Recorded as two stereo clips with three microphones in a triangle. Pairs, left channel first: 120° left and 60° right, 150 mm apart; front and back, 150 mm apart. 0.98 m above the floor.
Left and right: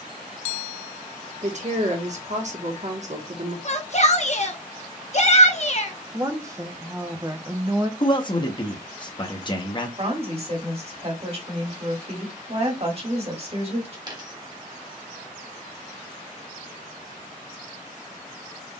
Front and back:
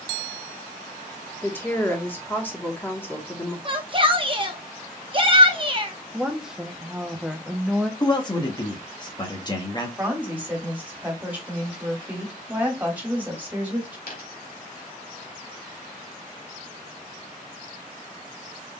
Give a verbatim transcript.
The terror of this possible counsel to the... We'll kill you! Get out here! One thing, however, annoyed... Who else would it be? Spotted Jenny Rat. Phronsie, said Missus Pepper, springing to her feet. Why, I thought she was upstairs with...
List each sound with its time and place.
1.4 s a woman speaking: 75° right, 1.3 m
3.6 s a shout: 135° left, 1.1 m
6.1 s a woman speaking: 100° right, 0.8 m
8.0 s a man speaking: 60° left, 1.0 m
10.0 s a woman speaking: 100° right, 1.9 m
14.1 s a dropped coin: straight ahead, 1.5 m